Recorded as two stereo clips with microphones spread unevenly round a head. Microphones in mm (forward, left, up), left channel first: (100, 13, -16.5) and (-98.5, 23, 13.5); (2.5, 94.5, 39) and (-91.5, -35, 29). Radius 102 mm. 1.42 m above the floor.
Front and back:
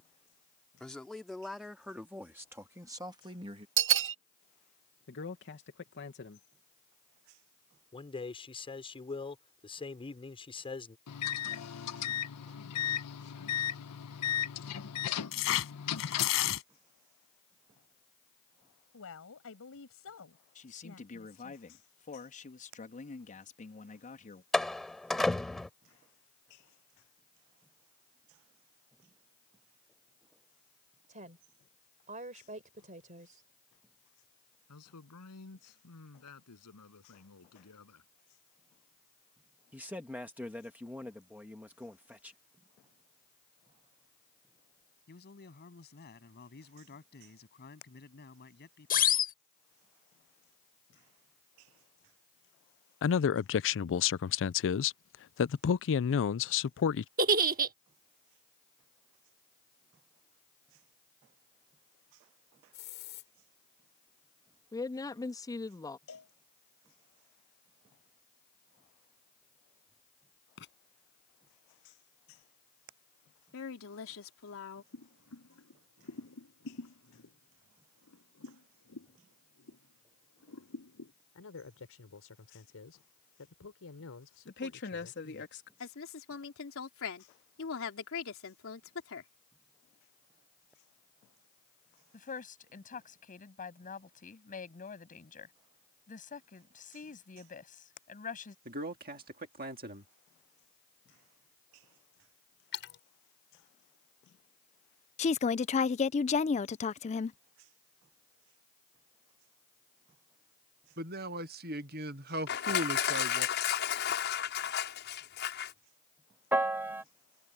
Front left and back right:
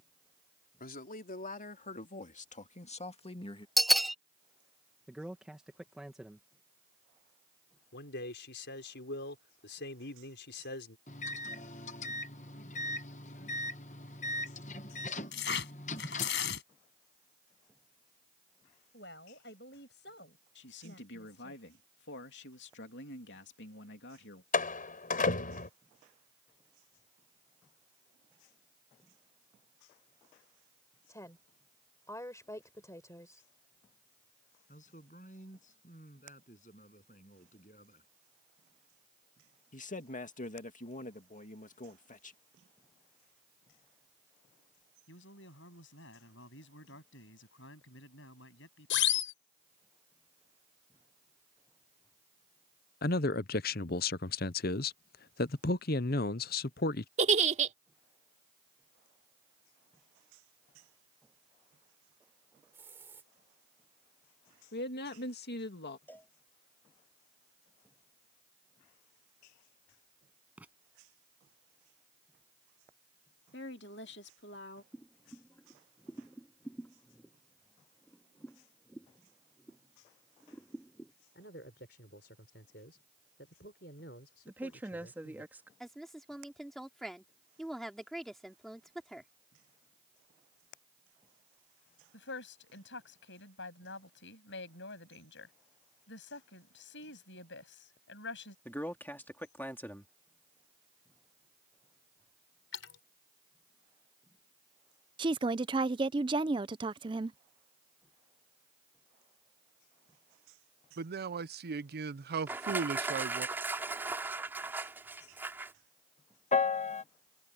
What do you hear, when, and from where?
0.8 s a man speaking: 85° left; by 3.7 s 115° left
3.8 s a bell: 145° left
5.1 s a man speaking: 40° right
7.9 s a man speaking: 65° left
11.1 s a microwave: straight ahead
15.3 s tearing paper: 15° left
18.9 s a woman speaking: 15° left
20.6 s a man speaking: 50° left
24.5 s a door slam: 90° left
31.1 s a woman speaking: 125° left
34.7 s a man speaking: straight ahead
39.7 s a man speaking: 95° left
45.1 s a man speaking: 40° left
48.9 s a siren: 45° left
53.0 s a man speaking: 15° left
57.2 s a giggle: 160° right
62.7 s a hiss: 45° right
64.7 s a woman speaking: 70° left
66.1 s a cowbell: 25° right
70.6 s writing: 40° right
73.5 s a woman speaking: 20° left
74.9 s boiling: 30° right
81.3 s a man speaking: 15° left
84.5 s a woman speaking: 45° right
85.8 s a woman speaking: 35° right
92.1 s a woman speaking: 50° left
98.7 s a man speaking: 130° left
102.7 s a splash: 30° left
105.2 s a woman speaking: 60° right
111.0 s a man speaking: 135° right
112.5 s crushing: 45° right
116.5 s a piano: 100° left